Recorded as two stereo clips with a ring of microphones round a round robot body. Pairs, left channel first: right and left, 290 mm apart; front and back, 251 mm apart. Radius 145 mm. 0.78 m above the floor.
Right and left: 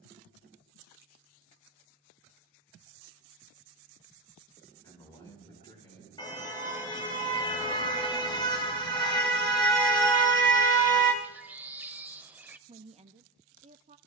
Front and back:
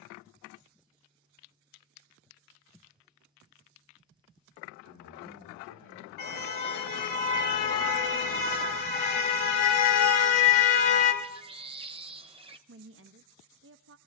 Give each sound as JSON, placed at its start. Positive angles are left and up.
{"t": 4.8, "sound": "a man speaking", "azimuth_deg": -10, "distance_m": 7.5}
{"t": 6.2, "sound": "a car horn", "azimuth_deg": -15, "distance_m": 2.5}
{"t": 11.2, "sound": "a bird", "azimuth_deg": 165, "distance_m": 0.5}
{"t": 12.7, "sound": "a woman speaking", "azimuth_deg": 155, "distance_m": 0.7}